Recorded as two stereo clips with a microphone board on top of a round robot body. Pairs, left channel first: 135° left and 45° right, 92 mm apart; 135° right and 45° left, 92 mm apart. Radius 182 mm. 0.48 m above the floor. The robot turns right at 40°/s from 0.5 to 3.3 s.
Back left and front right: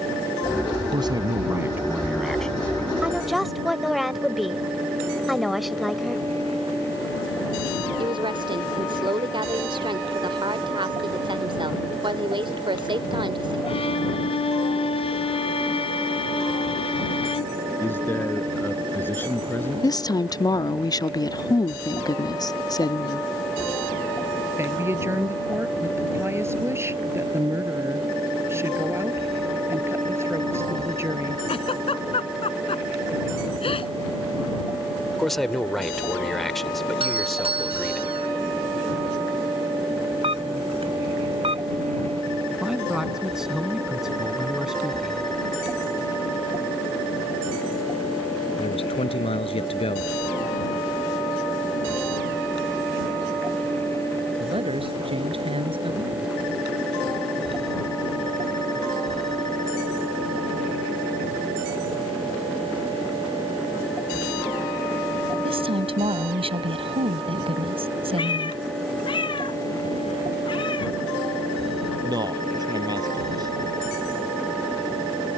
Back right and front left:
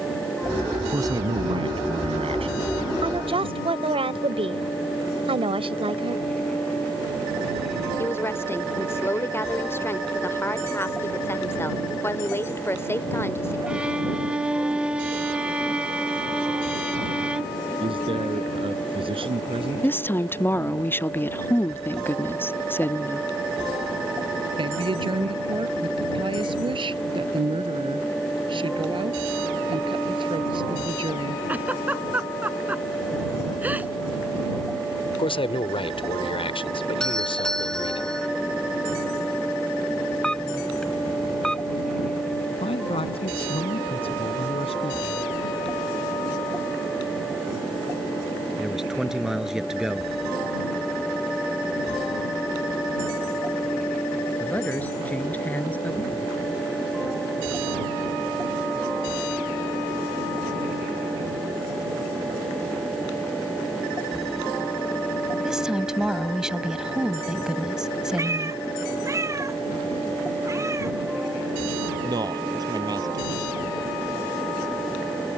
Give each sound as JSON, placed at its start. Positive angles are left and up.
{"t": 0.9, "sound": "a man speaking", "azimuth_deg": -10}
{"t": 3.0, "sound": "a woman speaking", "azimuth_deg": 30}
{"t": 8.0, "sound": "a woman speaking", "azimuth_deg": -70}
{"t": 13.7, "sound": "a violin", "azimuth_deg": 125}
{"t": 17.8, "sound": "a man speaking", "azimuth_deg": 65}
{"t": 19.8, "sound": "a woman speaking", "azimuth_deg": 165}
{"t": 24.6, "sound": "a woman speaking", "azimuth_deg": 20}
{"t": 31.5, "sound": "a giggle", "azimuth_deg": 120}
{"t": 35.2, "sound": "a man speaking", "azimuth_deg": -135}
{"t": 37.0, "sound": "a doorbell", "azimuth_deg": -50}
{"t": 40.2, "sound": "a camera shutter", "azimuth_deg": -50}
{"t": 42.5, "sound": "a man speaking", "azimuth_deg": -130}
{"t": 48.6, "sound": "a man speaking", "azimuth_deg": 130}
{"t": 54.4, "sound": "a man speaking", "azimuth_deg": -60}
{"t": 65.4, "sound": "a woman speaking", "azimuth_deg": -40}
{"t": 68.2, "sound": "a cat meowing", "azimuth_deg": 105}
{"t": 72.0, "sound": "a man speaking", "azimuth_deg": 0}